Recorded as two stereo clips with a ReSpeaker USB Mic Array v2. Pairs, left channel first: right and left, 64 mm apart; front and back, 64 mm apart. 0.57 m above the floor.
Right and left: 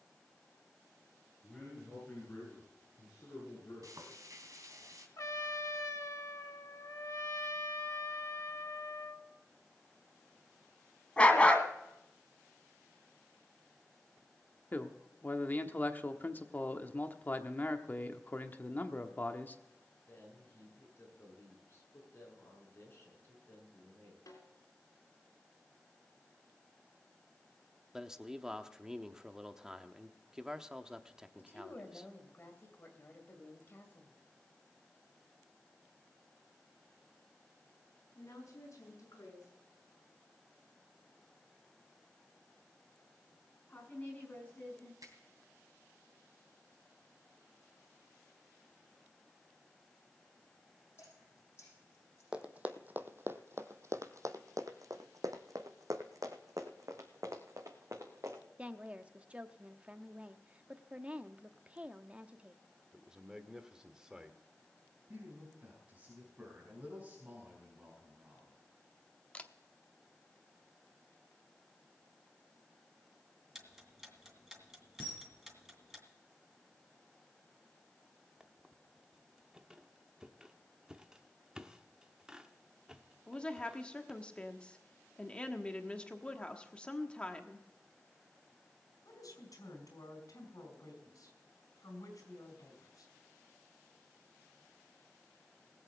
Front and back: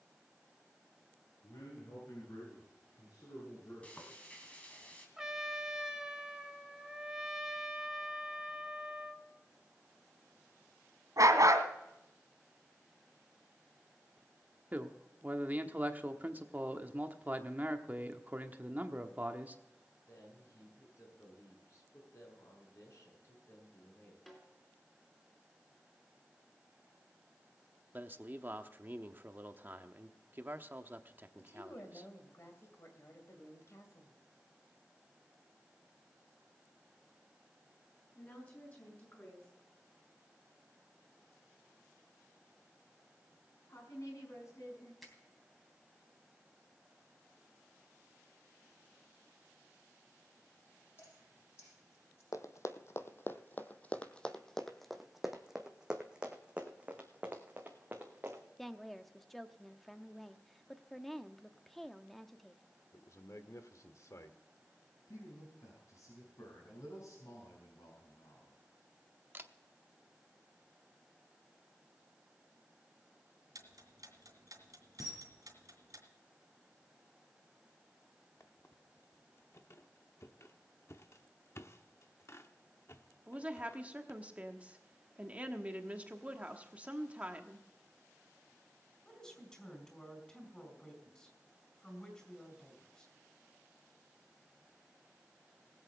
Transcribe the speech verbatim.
Men helping greatly, considerable drift. two. Whether the intellectual principle is multiplied numerically according to the number of bodies. Then he took the, the leaves, put them on the dish, and took them to the maid. Let us leave off dreaming for a little time and give ourselves up to technicalities. Two were alone in the grassy courtyard of the ruined castle. Now to return to queries. Coffee may be roasted. Danglars was joking in a friendly way, but Fernand looked pale and agitated. It was a magnificent sight. He looked up to see a bird a little smaller than Welcome Hall. It was a happy circumstance, and animated Mister Woodhouse for some time. Let us return to our temporal greatness, from which we are divorced.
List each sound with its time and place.
1.4 s a man speaking: 20° right, 7 m; by 3.9 s 50° right, 6.5 m
3.8 s frying: 70° left, 3 m
5.2 s a trumpet: 100° right, 1.3 m
11.2 s a dog barking: 160° right, 1.8 m
14.7 s a man speaking: 135° right, 1.0 m
20.1 s a man speaking: 35° right, 6 m
24.3 s a snare drum: 85° right, 3 m
27.9 s a man speaking: 160° left, 0.8 m
31.4 s a woman speaking: 35° right, 3 m
38.1 s a woman speaking: 55° right, 7 m
43.7 s a woman speaking: 30° right, 6 m
45.0 s a finger snap: 90° left, 3.5 m
51.0 s dripping: 45° right, 8 m
52.3 s running footsteps: 20° left, 1.2 m; by 58.4 s 120° left, 3 m
58.6 s a woman speaking: 80° left, 0.7 m
62.9 s a man speaking: 10° left, 1.2 m
65.1 s a man speaking: 20° left, 4.5 m
69.3 s a camera shutter: 150° right, 0.8 m
73.5 s ticking: 170° left, 2.5 m
75.0 s a camera shutter: 30° right, 6 m
78.4 s a squeak: 15° left, 0.8 m
83.3 s a woman speaking: 145° right, 1.2 m
89.0 s a woman speaking: 75° right, 4.5 m